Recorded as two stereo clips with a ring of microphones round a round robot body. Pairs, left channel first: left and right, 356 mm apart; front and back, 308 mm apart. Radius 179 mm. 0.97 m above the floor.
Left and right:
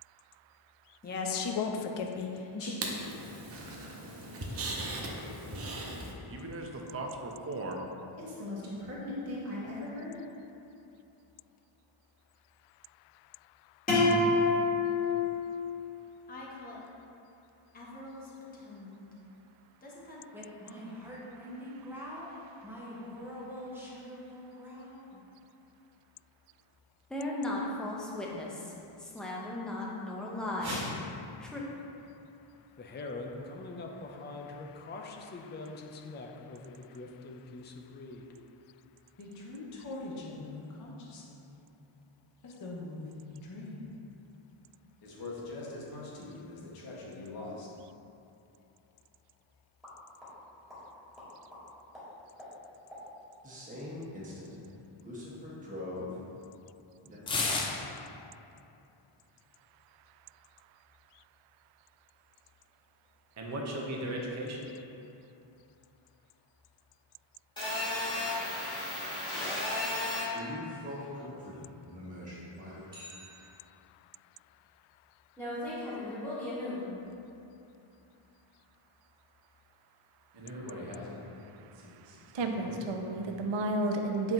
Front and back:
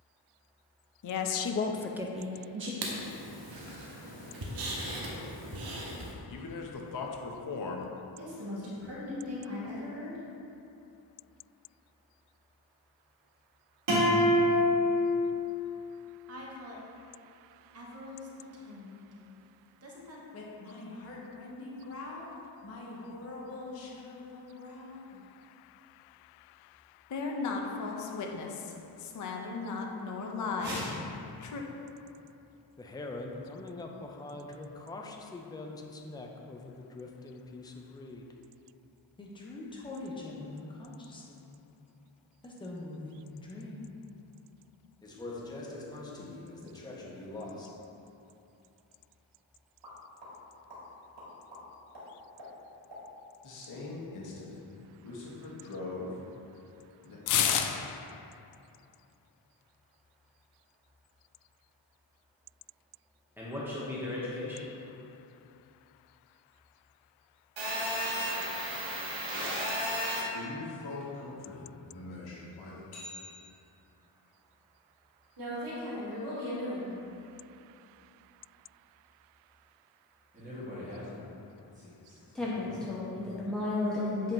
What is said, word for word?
Yes, she won't forgive me. And she... Even as the thoughts were formed... It's the most impertinent thing I've ever heard. I call it Averil's Atonement. Doesn't that whip my heart-rending growl? My horrible, shameful growl? They're not false witness. Slander not, nor lie. True. The heron, coming up behind her, cautiously bends its neck over the drifting piece of reed. It drew toward each other unconsciously, as though moving in a dream. It's worth just as much to you as the treasure you lost. The same instant, Lucifer drove. And what shall be their education? No, thank heaven, there will be a new one. And everybody has it. Temperance told me that the mild and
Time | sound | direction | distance
1.0 | a woman speaking | 25° left | 0.8 m
2.8 | writing | 145° right | 0.7 m
6.3 | a man speaking | 35° right | 0.6 m
8.2 | a woman speaking | 135° right | 1.5 m
13.9 | a guitar | 160° left | 2 m
16.3 | a woman speaking | 150° left | 1.1 m
20.3 | a woman speaking | 10° right | 1.1 m
27.1 | a woman speaking | 5° left | 0.8 m
30.6 | a whoosh | 135° right | 1.7 m
32.8 | a man speaking | 65° left | 0.5 m
39.2 | a woman speaking | 70° left | 1.0 m
45.0 | a man speaking | 75° left | 1.5 m
49.8 | a pop | straight behind | 1.9 m
53.4 | a man speaking | 25° right | 1.4 m
57.3 | tearing paper | 15° left | 0.5 m
63.4 | a man speaking | 100° right | 0.8 m
67.6 | a phone buzzing | 170° left | 1.9 m
70.3 | a man speaking | 20° right | 1.7 m
72.9 | a bell | 15° right | 1.7 m
75.4 | a woman speaking | 175° left | 2 m
80.3 | a man speaking | 115° right | 1.5 m
82.3 | a woman speaking | 90° right | 0.6 m